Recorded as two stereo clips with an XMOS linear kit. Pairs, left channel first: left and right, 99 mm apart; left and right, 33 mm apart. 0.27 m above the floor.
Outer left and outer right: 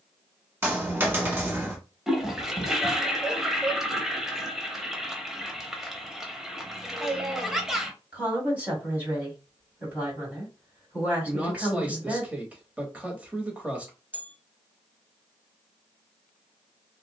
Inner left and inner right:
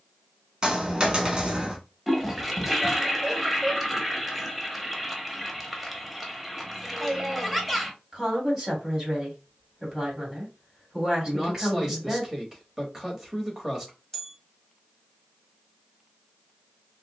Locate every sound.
0.6 s a dropped coin: 25° right (ahead or behind), 0.8 m
2.1 s a toilet flushing: 5° right (ahead or behind), 0.6 m
8.1 s a woman speaking: 15° right (ahead or behind), 2 m
11.2 s a man speaking: 15° right (ahead or behind), 0.9 m
14.1 s a bell: 10° left (ahead or behind), 0.6 m